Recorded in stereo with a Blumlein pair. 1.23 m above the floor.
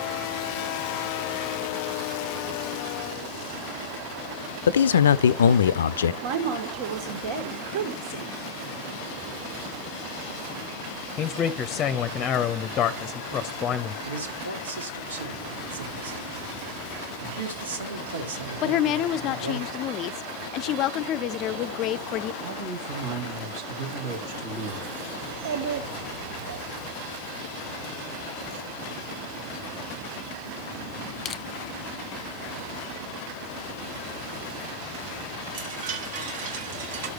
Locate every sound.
4.7 s a man speaking: 65° left, 0.5 m
6.2 s a woman speaking: 50° right, 1.8 m
11.2 s a man speaking: 30° left, 0.8 m
14.1 s a man speaking: 70° right, 2 m
18.6 s a woman speaking: 35° left, 0.5 m
22.4 s a woman speaking: 50° right, 1.9 m
25.2 s a child speaking: 55° right, 2 m
31.2 s crushing: 25° left, 0.6 m
35.5 s a chime: 55° right, 1.6 m